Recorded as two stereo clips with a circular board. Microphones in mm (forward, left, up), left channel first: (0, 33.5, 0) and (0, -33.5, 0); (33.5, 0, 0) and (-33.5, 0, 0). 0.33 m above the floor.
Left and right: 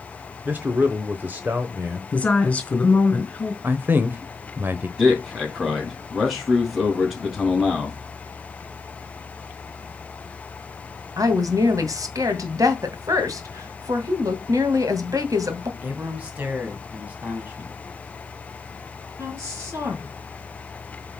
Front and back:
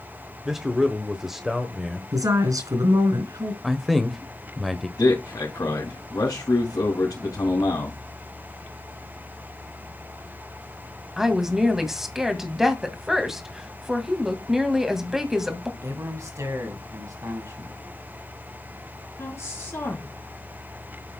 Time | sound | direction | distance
0.5 | a man speaking | 100° right | 1.1 m
2.1 | a woman speaking | 160° left | 3 m
3.6 | a man speaking | 90° right | 1.0 m
5.0 | a man speaking | 10° right | 3 m
11.2 | a woman speaking | 95° right | 2.0 m
15.8 | a man speaking | 155° right | 2.5 m
19.2 | a woman speaking | 35° right | 2.5 m